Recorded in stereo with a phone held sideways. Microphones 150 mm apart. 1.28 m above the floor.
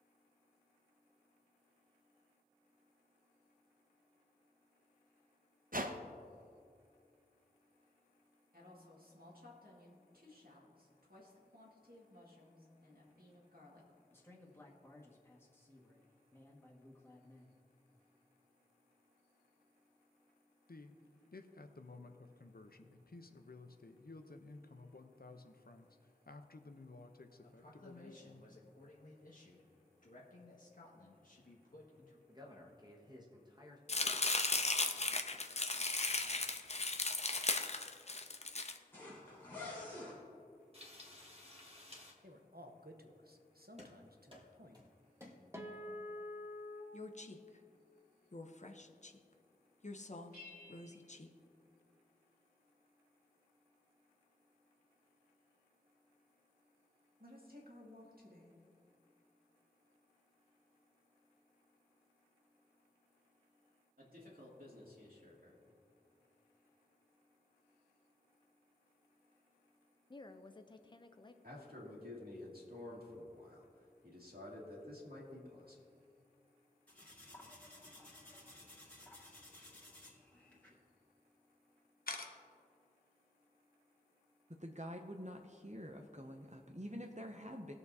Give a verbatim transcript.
Add also a small chopped onion, two shallots, twice the quantity of mushrooms, and a bean of garlic. A string of black barges passed seaward, manned by blue-clad men. See, if at the moment of conversion a piece of real estate yields an income of one thousand francs after the new law takes effect... A proclamation was accordingly issued, directing that Scotland should be put into... The governor gave his entire... They were all good to us, sometimes to a point. Your cheek, your fresh cheek, your soft, rosy cheek. Let us take our walk today. A difficult business, he assured her. Nearer was a titanic lake. After McGivney had stormed for a while, he decided that this might be possible. But the guide would not hear of going up, even if there had been.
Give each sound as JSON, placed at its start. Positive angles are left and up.
{"t": 5.7, "sound": "a whoosh", "side_deg": -65, "distance_m": 0.6}
{"t": 8.5, "sound": "a woman speaking", "side_deg": -70, "distance_m": 2.0}
{"t": 14.1, "sound": "a man speaking", "side_deg": 15, "distance_m": 1.7}
{"t": 20.7, "sound": "a man speaking", "side_deg": 70, "distance_m": 0.7}
{"t": 27.4, "sound": "a man speaking", "side_deg": 60, "distance_m": 1.6}
{"t": 32.3, "sound": "a man speaking", "side_deg": -25, "distance_m": 1.5}
{"t": 33.9, "sound": "chopping", "side_deg": 45, "distance_m": 0.6}
{"t": 38.9, "sound": "a zipper", "side_deg": 15, "distance_m": 4.0}
{"t": 40.7, "sound": "frying", "side_deg": -40, "distance_m": 1.3}
{"t": 42.2, "sound": "a man speaking", "side_deg": -75, "distance_m": 0.9}
{"t": 43.8, "sound": "running footsteps", "side_deg": -45, "distance_m": 2.0}
{"t": 45.5, "sound": "a guitar", "side_deg": -15, "distance_m": 1.0}
{"t": 46.9, "sound": "a woman speaking", "side_deg": 50, "distance_m": 0.8}
{"t": 50.3, "sound": "a bell", "side_deg": 75, "distance_m": 2.0}
{"t": 57.2, "sound": "a woman speaking", "side_deg": -70, "distance_m": 2.0}
{"t": 64.0, "sound": "a man speaking", "side_deg": -65, "distance_m": 2.5}
{"t": 70.1, "sound": "a woman speaking", "side_deg": 30, "distance_m": 0.5}
{"t": 71.4, "sound": "a man speaking", "side_deg": -75, "distance_m": 2.0}
{"t": 76.9, "sound": "cutlery clinking", "side_deg": 10, "distance_m": 2.0}
{"t": 82.1, "sound": "a camera shutter", "side_deg": 70, "distance_m": 0.9}
{"t": 84.5, "sound": "a woman speaking", "side_deg": -50, "distance_m": 0.5}